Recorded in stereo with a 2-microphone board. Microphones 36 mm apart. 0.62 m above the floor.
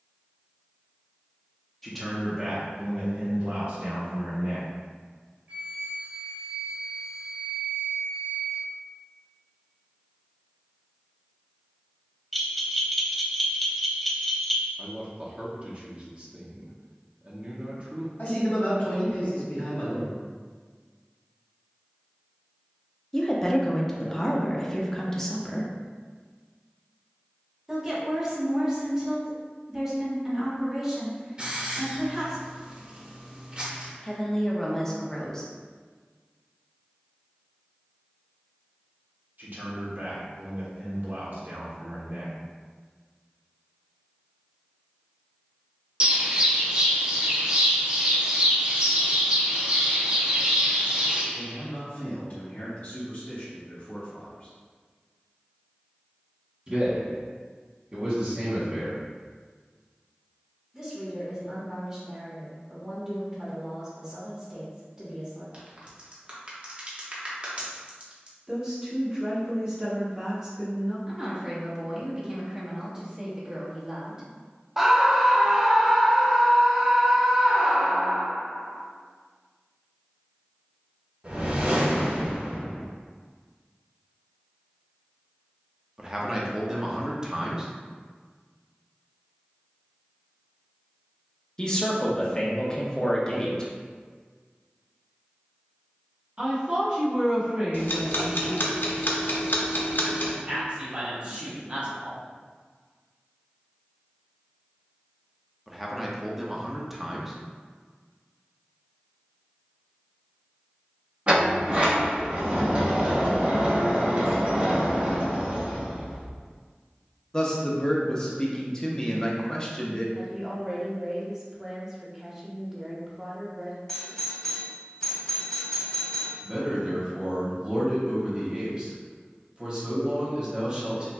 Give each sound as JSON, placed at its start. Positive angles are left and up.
{"t": 1.8, "sound": "a man speaking", "side_deg": 10, "distance_m": 0.8}
{"t": 5.5, "sound": "a flute", "side_deg": -40, "distance_m": 0.7}
{"t": 12.3, "sound": "a bell", "side_deg": 0, "distance_m": 0.5}
{"t": 14.8, "sound": "a man speaking", "side_deg": -35, "distance_m": 0.9}
{"t": 18.2, "sound": "a man speaking", "side_deg": 65, "distance_m": 1.9}
{"t": 23.1, "sound": "a woman speaking", "side_deg": 15, "distance_m": 0.5}
{"t": 27.7, "sound": "a woman speaking", "side_deg": -15, "distance_m": 1.3}
{"t": 31.4, "sound": "a hiss", "side_deg": -30, "distance_m": 0.8}
{"t": 34.0, "sound": "a woman speaking", "side_deg": 15, "distance_m": 0.7}
{"t": 39.4, "sound": "a man speaking", "side_deg": -60, "distance_m": 1.3}
{"t": 46.0, "sound": "a bird", "side_deg": -30, "distance_m": 1.1}
{"t": 51.3, "sound": "a man speaking", "side_deg": 45, "distance_m": 1.7}
{"t": 56.7, "sound": "a man speaking", "side_deg": -30, "distance_m": 1.4}
{"t": 60.7, "sound": "a woman speaking", "side_deg": -10, "distance_m": 1.2}
{"t": 65.5, "sound": "a crack", "side_deg": -35, "distance_m": 0.9}
{"t": 68.5, "sound": "a woman speaking", "side_deg": -25, "distance_m": 1.1}
{"t": 71.1, "sound": "a woman speaking", "side_deg": -15, "distance_m": 0.8}
{"t": 74.8, "sound": "a scream", "side_deg": -10, "distance_m": 0.7}
{"t": 81.2, "sound": "a whoosh", "side_deg": -35, "distance_m": 1.6}
{"t": 86.0, "sound": "a man speaking", "side_deg": -20, "distance_m": 0.6}
{"t": 91.6, "sound": "a man speaking", "side_deg": 20, "distance_m": 0.7}
{"t": 96.4, "sound": "a woman speaking", "side_deg": -35, "distance_m": 1.3}
{"t": 97.7, "sound": "ticking", "side_deg": 70, "distance_m": 0.6}
{"t": 100.4, "sound": "a man speaking", "side_deg": -35, "distance_m": 1.1}
{"t": 105.7, "sound": "a man speaking", "side_deg": -10, "distance_m": 0.6}
{"t": 111.3, "sound": "a sliding door", "side_deg": -35, "distance_m": 1.2}
{"t": 117.3, "sound": "a man speaking", "side_deg": 20, "distance_m": 0.5}
{"t": 120.2, "sound": "a woman speaking", "side_deg": -15, "distance_m": 0.9}
{"t": 123.9, "sound": "a doorbell", "side_deg": 15, "distance_m": 1.1}
{"t": 126.4, "sound": "a man speaking", "side_deg": -30, "distance_m": 1.2}